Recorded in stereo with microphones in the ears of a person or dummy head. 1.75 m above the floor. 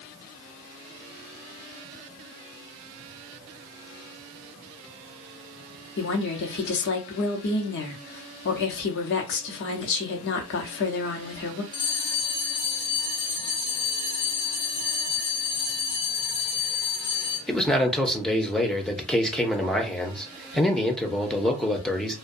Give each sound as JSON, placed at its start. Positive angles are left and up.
{"t": 6.0, "sound": "a woman speaking", "side_deg": 60, "distance_m": 0.8}
{"t": 11.7, "sound": "a bell", "side_deg": 30, "distance_m": 1.0}
{"t": 17.5, "sound": "a man speaking", "side_deg": 5, "distance_m": 0.7}